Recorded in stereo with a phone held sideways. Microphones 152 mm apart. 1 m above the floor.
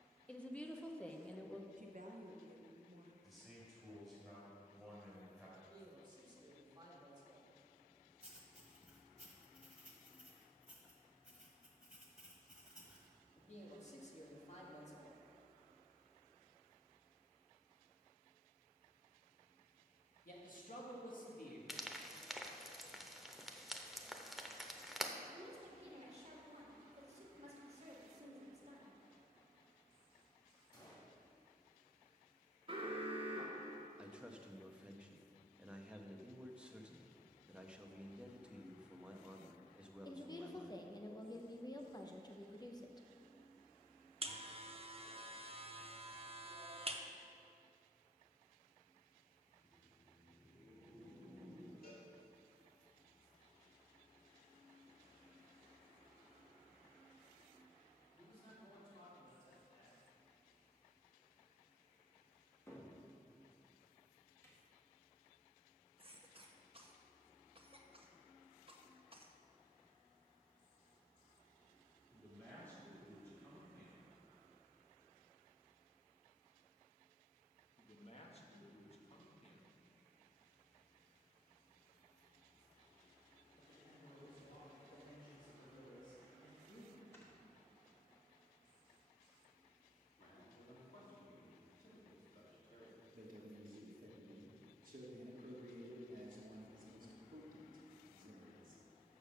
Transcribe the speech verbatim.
It is a beautiful thing, and it will be valued. The same tools, not one and a half. Being about six years and five months old. Yet the struggle was severe. I trust in your friendship, and I have an inward certainty that I shall be indebted to you for my honor as well as for my life. It's a beautiful thing, and it will give me real pleasure to reproduce it. Serving and procreating as one of his most important services.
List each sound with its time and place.
0.3 s a woman speaking: 10° left (ahead or behind), 0.7 m
1.8 s a woman speaking: 55° right (ahead or behind), 1.0 m
3.2 s a man speaking: centre (ahead or behind), 3.5 m
5.6 s a man speaking: 25° right (ahead or behind), 1.7 m
8.2 s writing: 5° right (ahead or behind), 1.4 m
13.4 s a man speaking: 45° left (ahead or behind), 1.2 m
20.2 s a man speaking: 60° left (ahead or behind), 1.7 m
21.7 s frying: centre (ahead or behind), 0.7 m
25.3 s a woman speaking: 45° right (ahead or behind), 1.7 m
30.7 s a gunshot: 30° left (ahead or behind), 2.5 m
32.7 s an alarm: 35° right (ahead or behind), 0.8 m
34.0 s a man speaking: 10° right (ahead or behind), 0.8 m
40.0 s a woman speaking: 25° left (ahead or behind), 0.6 m
44.2 s a buzzer: 40° right (ahead or behind), 0.6 m
49.5 s laughter: 10° left (ahead or behind), 3.5 m
51.8 s a cowbell: 75° left (ahead or behind), 2 m
58.1 s a man speaking: 35° left (ahead or behind), 2.5 m
62.7 s a cupboard door: 20° left (ahead or behind), 1.6 m
66.0 s a cough: 40° right (ahead or behind), 1.0 m
72.1 s a man speaking: 10° left (ahead or behind), 3.5 m
77.8 s a man speaking: 40° left (ahead or behind), 1.2 m
83.6 s a man speaking: 60° left (ahead or behind), 2.0 m
87.1 s snoring: 15° left (ahead or behind), 1.2 m
90.2 s a man speaking: 55° left (ahead or behind), 3 m
93.1 s a man speaking: 60° right (ahead or behind), 1.2 m